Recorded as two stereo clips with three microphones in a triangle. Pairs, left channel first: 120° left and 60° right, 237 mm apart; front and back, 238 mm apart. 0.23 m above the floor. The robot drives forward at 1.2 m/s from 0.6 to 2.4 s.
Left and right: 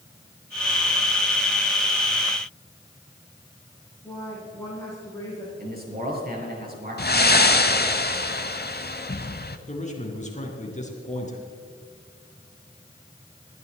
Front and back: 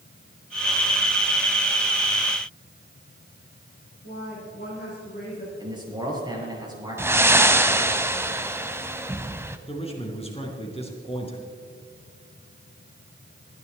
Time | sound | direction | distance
4.0 | a woman speaking | 45° left | 7 m
5.6 | a man speaking | 110° right | 5 m
7.0 | breathing | 105° left | 1.0 m
9.7 | a man speaking | 65° left | 3.5 m